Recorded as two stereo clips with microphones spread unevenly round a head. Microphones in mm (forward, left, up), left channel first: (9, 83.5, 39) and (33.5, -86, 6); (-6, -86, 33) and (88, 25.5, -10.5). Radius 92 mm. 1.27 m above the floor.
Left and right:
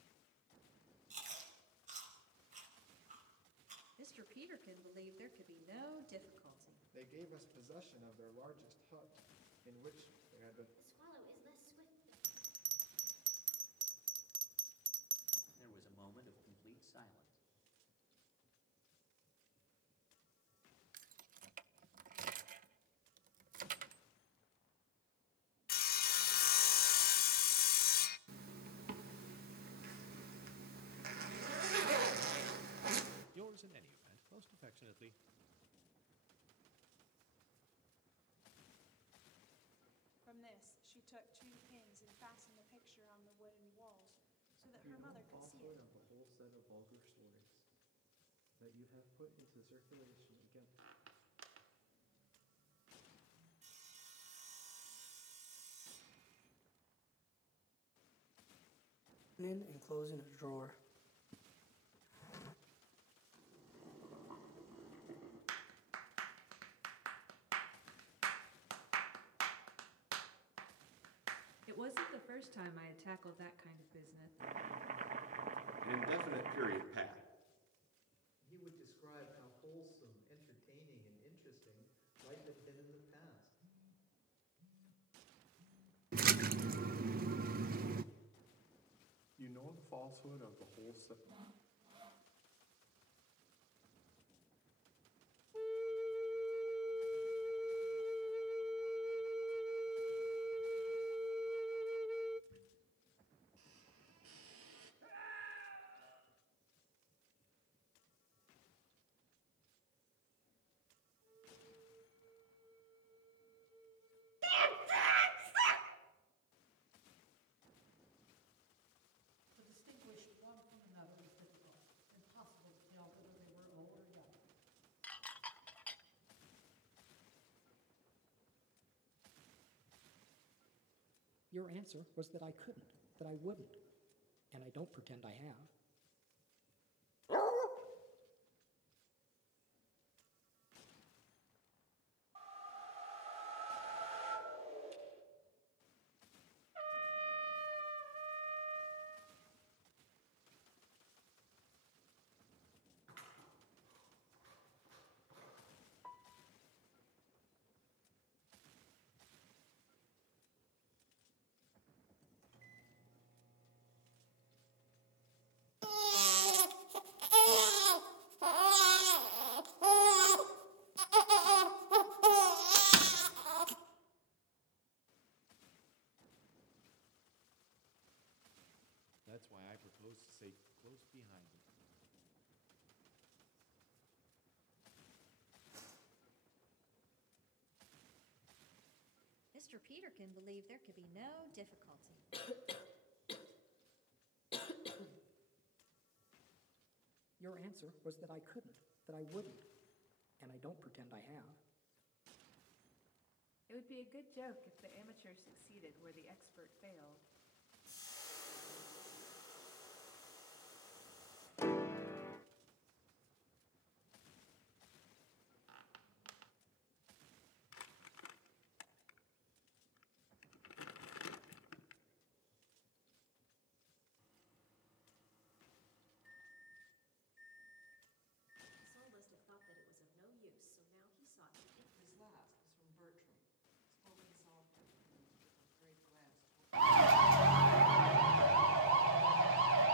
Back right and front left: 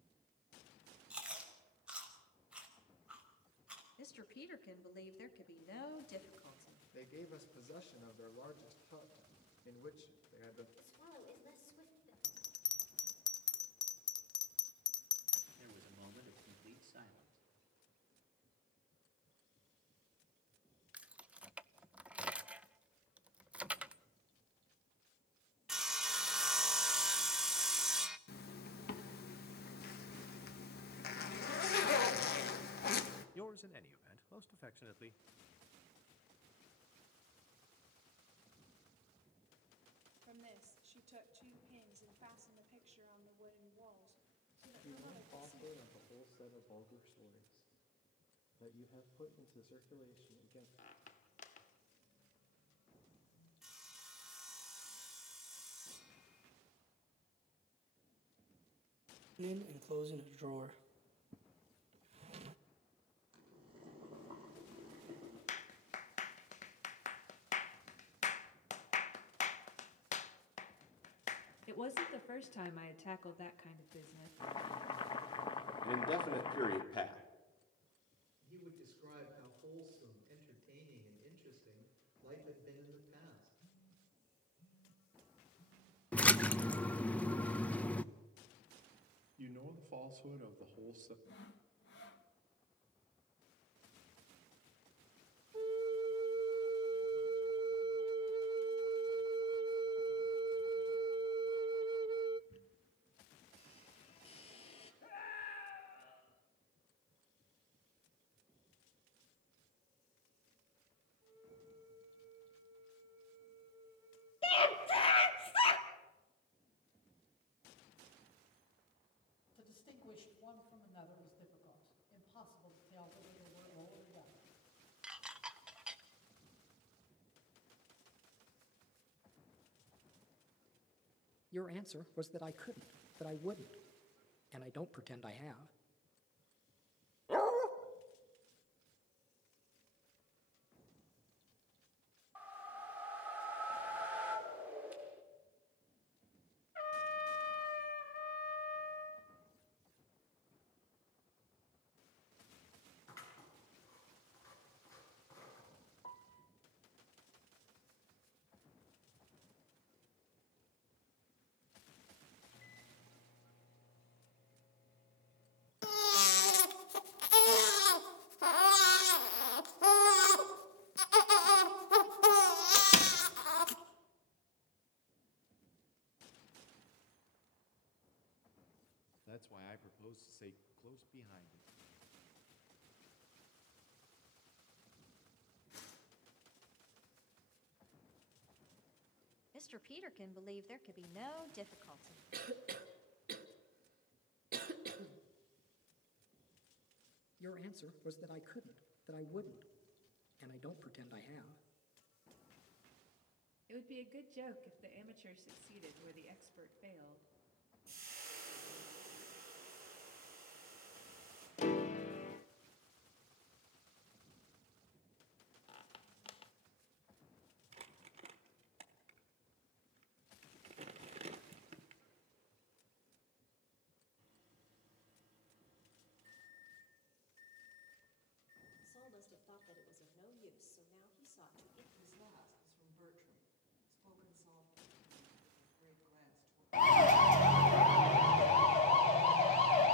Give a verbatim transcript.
Mister Peterkin believed there could be no difficulty. They gave us possession of their largest hut, in which they had to... The swallow is less swift than... There was a moment of complete silence. Yours in any event, most affectionately, From this, she took two pins and fastened the picture on the wooden walls, so that her mother could see it. Of the whole set of vulgar stories that you have put into circulation against me. Opening and closing a drawer. It wasn't the first time I had tackled that kind of business. An indefinite period passed. He would describe how wholesome, entertaining, and interesting life had been in the past. You know the falsehood of the whole set. One from another was difficult, impossible to tell whether they were old or young. Your answer was that I couldn't, that I wouldn't, and I don't pretend I have. That's why I propose to stay close behind you. Mister Peterkin believed there could be no difficulty. Your answer was that I couldn't, that I wouldn't, and I don't pretend I have. It would be a good joke if the amateur succeeded where the expert failed. Saul must have thought that it was of no use, so now he sought to get his last was from Bertram. Slowly Saul with a grave glance toward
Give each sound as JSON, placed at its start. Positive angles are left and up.
{"t": 1.1, "sound": "chewing", "azimuth_deg": -35, "distance_m": 5.0}
{"t": 4.0, "sound": "a woman speaking", "azimuth_deg": -120, "distance_m": 2.0}
{"t": 6.9, "sound": "a man speaking", "azimuth_deg": -130, "distance_m": 2.5}
{"t": 10.8, "sound": "a woman speaking", "azimuth_deg": -95, "distance_m": 6.0}
{"t": 12.2, "sound": "a bell", "azimuth_deg": -150, "distance_m": 1.0}
{"t": 15.6, "sound": "a man speaking", "azimuth_deg": 25, "distance_m": 3.0}
{"t": 20.9, "sound": "keys jangling", "azimuth_deg": -35, "distance_m": 0.7}
{"t": 25.7, "sound": "sawing", "azimuth_deg": 120, "distance_m": 0.6}
{"t": 28.3, "sound": "a zipper", "azimuth_deg": -110, "distance_m": 1.9}
{"t": 33.4, "sound": "a man speaking", "azimuth_deg": -45, "distance_m": 0.8}
{"t": 40.3, "sound": "a woman speaking", "azimuth_deg": 5, "distance_m": 3.0}
{"t": 44.8, "sound": "a man speaking", "azimuth_deg": -75, "distance_m": 2.5}
{"t": 50.8, "sound": "a squeak", "azimuth_deg": -110, "distance_m": 1.6}
{"t": 53.6, "sound": "sawing", "azimuth_deg": -35, "distance_m": 2.5}
{"t": 59.4, "sound": "a drawer", "azimuth_deg": 95, "distance_m": 0.5}
{"t": 63.3, "sound": "boiling", "azimuth_deg": -5, "distance_m": 9.5}
{"t": 65.5, "sound": "a clap", "azimuth_deg": -95, "distance_m": 0.8}
{"t": 71.7, "sound": "a woman speaking", "azimuth_deg": -85, "distance_m": 1.6}
{"t": 74.4, "sound": "chopping", "azimuth_deg": -135, "distance_m": 0.6}
{"t": 75.8, "sound": "a man speaking", "azimuth_deg": -70, "distance_m": 3.5}
{"t": 78.4, "sound": "a man speaking", "azimuth_deg": 25, "distance_m": 5.0}
{"t": 83.6, "sound": "a phone buzzing", "azimuth_deg": -55, "distance_m": 6.5}
{"t": 86.1, "sound": "a splash", "azimuth_deg": -45, "distance_m": 1.0}
{"t": 89.4, "sound": "a man speaking", "azimuth_deg": 20, "distance_m": 2.5}
{"t": 91.2, "sound": "sawing", "azimuth_deg": -150, "distance_m": 1.0}
{"t": 95.5, "sound": "a flute", "azimuth_deg": 0, "distance_m": 0.6}
{"t": 102.5, "sound": "a squeak", "azimuth_deg": -95, "distance_m": 3.0}
{"t": 105.0, "sound": "a scream", "azimuth_deg": -105, "distance_m": 5.0}
{"t": 111.2, "sound": "a flute", "azimuth_deg": -20, "distance_m": 7.5}
{"t": 114.4, "sound": "a scream", "azimuth_deg": -75, "distance_m": 2.5}
{"t": 119.5, "sound": "a man speaking", "azimuth_deg": -75, "distance_m": 6.5}
{"t": 125.0, "sound": "dishes clattering", "azimuth_deg": 155, "distance_m": 0.6}
{"t": 131.5, "sound": "a man speaking", "azimuth_deg": -35, "distance_m": 1.0}
{"t": 137.3, "sound": "a dog barking", "azimuth_deg": 155, "distance_m": 1.2}
{"t": 142.3, "sound": "a whoosh", "azimuth_deg": -30, "distance_m": 4.5}
{"t": 146.8, "sound": "a trumpet", "azimuth_deg": -145, "distance_m": 2.0}
{"t": 153.1, "sound": "scissors", "azimuth_deg": -60, "distance_m": 10.0}
{"t": 156.0, "sound": "a piano", "azimuth_deg": 180, "distance_m": 0.8}
{"t": 162.4, "sound": "a microwave", "azimuth_deg": -115, "distance_m": 2.5}
{"t": 165.8, "sound": "a baby crying", "azimuth_deg": -145, "distance_m": 1.0}
{"t": 172.8, "sound": "a door slam", "azimuth_deg": -100, "distance_m": 1.2}
{"t": 179.3, "sound": "a man speaking", "azimuth_deg": -100, "distance_m": 1.0}
{"t": 185.7, "sound": "a whoosh", "azimuth_deg": -160, "distance_m": 1.7}
{"t": 189.5, "sound": "a woman speaking", "azimuth_deg": -45, "distance_m": 1.5}
{"t": 192.3, "sound": "a cough", "azimuth_deg": 35, "distance_m": 2.5}
{"t": 197.4, "sound": "a man speaking", "azimuth_deg": -165, "distance_m": 1.4}
{"t": 203.7, "sound": "a woman speaking", "azimuth_deg": 20, "distance_m": 2.5}
{"t": 207.9, "sound": "frying", "azimuth_deg": 30, "distance_m": 9.5}
{"t": 211.6, "sound": "a piano", "azimuth_deg": 180, "distance_m": 0.7}
{"t": 215.7, "sound": "a squeak", "azimuth_deg": -90, "distance_m": 0.8}
{"t": 217.7, "sound": "crumpling", "azimuth_deg": 105, "distance_m": 1.0}
{"t": 224.2, "sound": "a microwave", "azimuth_deg": 5, "distance_m": 7.0}
{"t": 228.8, "sound": "a woman speaking", "azimuth_deg": -80, "distance_m": 4.0}
{"t": 231.9, "sound": "a woman speaking", "azimuth_deg": 5, "distance_m": 9.0}
{"t": 236.7, "sound": "a siren", "azimuth_deg": -100, "distance_m": 2.5}